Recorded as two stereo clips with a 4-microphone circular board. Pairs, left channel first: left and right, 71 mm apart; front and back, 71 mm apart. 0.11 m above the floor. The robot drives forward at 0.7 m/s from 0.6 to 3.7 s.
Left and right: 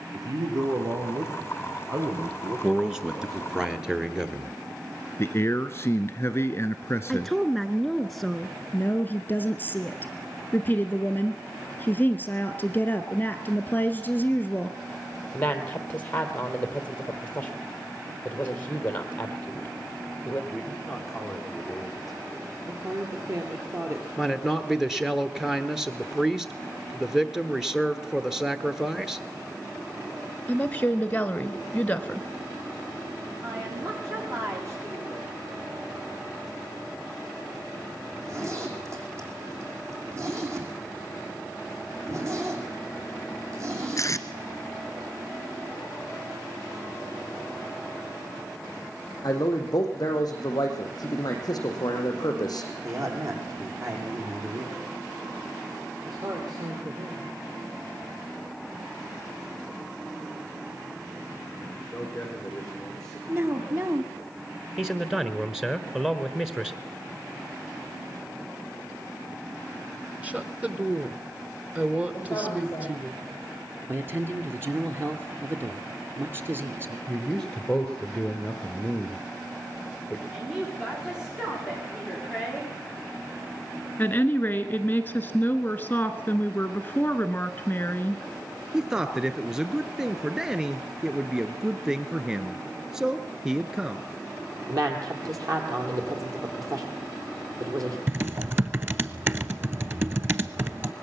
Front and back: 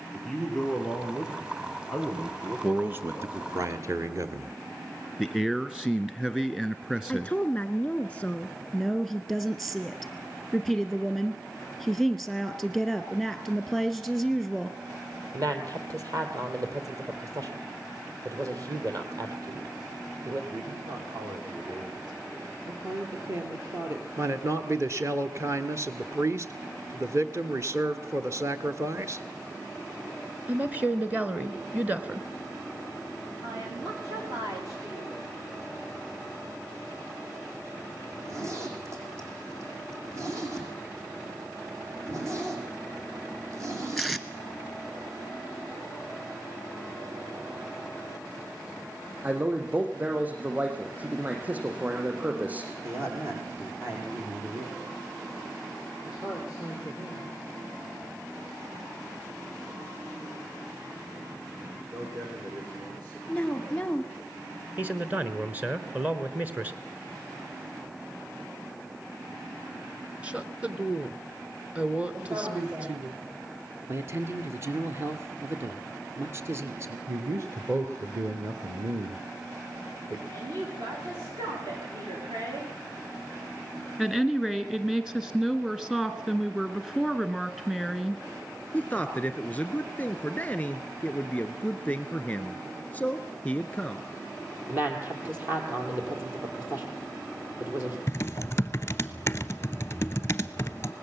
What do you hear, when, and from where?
0.1 s a man speaking: 90° right, 3 m; by 3.5 s 125° right, 3.5 m
2.6 s a man speaking: 155° right, 1.2 m; by 4.5 s 170° right, 1.6 m
5.2 s a man speaking: 100° left, 1.4 m
7.1 s a woman speaking: 5° left, 1.1 m
8.7 s a woman speaking: 90° left, 1.6 m
15.3 s a woman speaking: 155° left, 3 m
20.5 s a man speaking: 175° left, 6 m
22.6 s a woman speaking: 135° right, 2.5 m
24.2 s a man speaking: 175° right, 1.3 m
30.5 s a woman speaking: 135° left, 1.2 m
33.4 s a woman speaking: 140° right, 6.5 m
38.1 s a zipper: 135° right, 5 m
44.0 s tape being pulled: 95° left, 1.1 m
49.2 s a man speaking: 115° left, 6 m
52.8 s a man speaking: 130° right, 6 m
56.0 s a man speaking: 110° right, 4 m
61.9 s a man speaking: 170° left, 9 m
63.3 s a woman speaking: 65° right, 1.5 m
64.8 s a man speaking: 170° right, 1.4 m
70.2 s a woman speaking: 135° right, 1.1 m
72.1 s a woman speaking: 150° left, 8.5 m
73.9 s a man speaking: 140° right, 1.7 m
77.1 s a man speaking: 165° left, 1.7 m
80.3 s a woman speaking: 175° right, 10 m
84.0 s a woman speaking: 100° left, 1.4 m
88.7 s a man speaking: 25° right, 1.3 m
94.7 s a woman speaking: 125° right, 4 m
98.1 s typing on a keyboard: 40° right, 0.7 m